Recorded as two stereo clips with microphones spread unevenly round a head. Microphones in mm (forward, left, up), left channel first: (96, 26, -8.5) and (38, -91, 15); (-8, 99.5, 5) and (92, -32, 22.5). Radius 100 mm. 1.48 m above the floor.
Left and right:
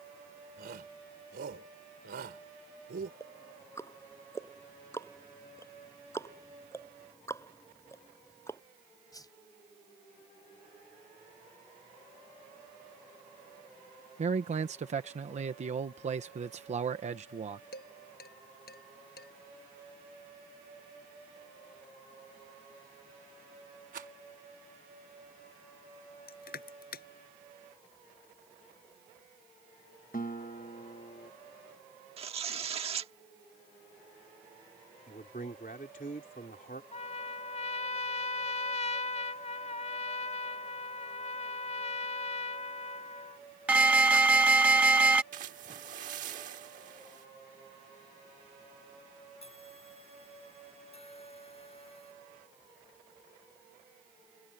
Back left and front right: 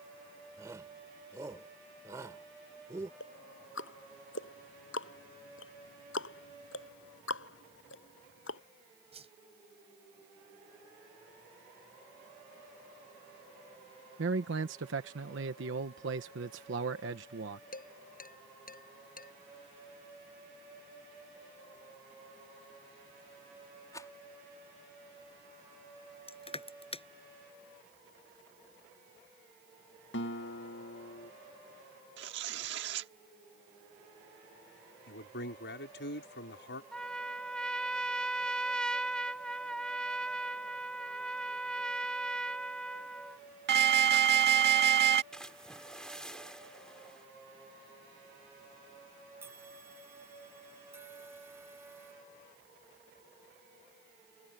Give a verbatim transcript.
Mary glanced affectionately at the old place with its flower-edged walk. It would bring gratitude from the heart.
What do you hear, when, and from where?
0.6 s a shout: 130° right
3.2 s ticking: 145° left
9.1 s a whoosh: straight ahead
14.2 s a man speaking: 80° right
17.7 s dishes clattering: 90° left
23.9 s a rattle: 155° right
26.3 s crushing: 70° left
30.1 s a guitar: 120° left
32.2 s tearing paper: 80° right
35.1 s a man speaking: 120° left
36.9 s a trumpet: 35° left
43.7 s an alarm: 40° right
45.3 s a splash: 145° right
49.4 s a bell: 20° left